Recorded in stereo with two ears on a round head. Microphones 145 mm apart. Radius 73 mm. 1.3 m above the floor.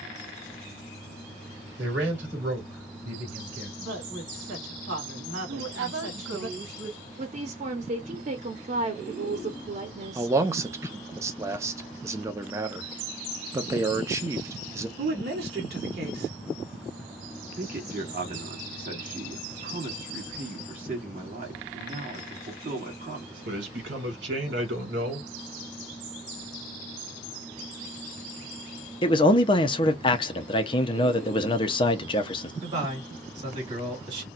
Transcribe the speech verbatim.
They ran to the rope, leaving him careful. But with such a father and mother and such goals, with, with these forms, they think they comply with the rules of politeness. How long such politeness lasts is another matter, but they are achieved. Is it? Who administered to the case? Think it, dear Avenant, said she. I promised to repay you for saving my life, and now I can fulfill my promise. What has become of Jane, I don't know. It was only by a sort of accident that I came to know that there was another side to Jefferson. Goodbye, said the girl as she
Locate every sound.
1.8 s a man speaking: 70° right (ahead or behind), 2.5 m
3.8 s a woman speaking: 80° right, 2.5 m
5.5 s a woman speaking: 80° right, 1.9 m
7.2 s a woman speaking: 45° right (ahead or behind), 0.8 m
10.2 s a man speaking: 15° right (ahead or behind), 0.6 m
15.0 s a woman speaking: 65° right (ahead or behind), 1.4 m
17.6 s a man speaking: 55° right (ahead or behind), 1.9 m
23.4 s a man speaking: 80° right, 1.8 m
29.0 s a man speaking: 30° left (ahead or behind), 0.6 m
32.6 s a man speaking: 40° right (ahead or behind), 2.5 m